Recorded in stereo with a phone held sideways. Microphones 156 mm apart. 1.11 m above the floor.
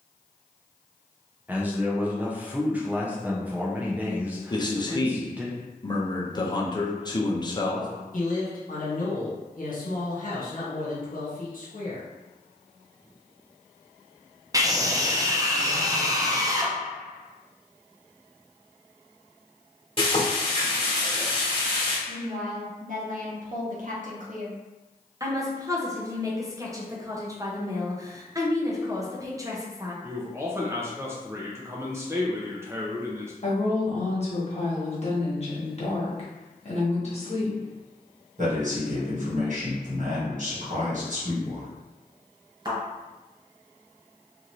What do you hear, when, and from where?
1.5 s a man speaking: 10° right (ahead or behind), 0.6 m
4.5 s a man speaking: 30° left (ahead or behind), 0.6 m
8.1 s a man speaking: 60° left (ahead or behind), 1.4 m
14.5 s a scream: 25° right (ahead or behind), 0.6 m
20.0 s frying: 35° left (ahead or behind), 1.1 m
22.1 s a woman speaking: 60° right (ahead or behind), 0.9 m
25.2 s a woman speaking: 20° right (ahead or behind), 0.7 m
30.0 s a man speaking: 15° right (ahead or behind), 0.5 m
33.4 s a woman speaking: 40° left (ahead or behind), 1.1 m
38.4 s a man speaking: 55° right (ahead or behind), 1.5 m
42.6 s a thud: 25° right (ahead or behind), 1.7 m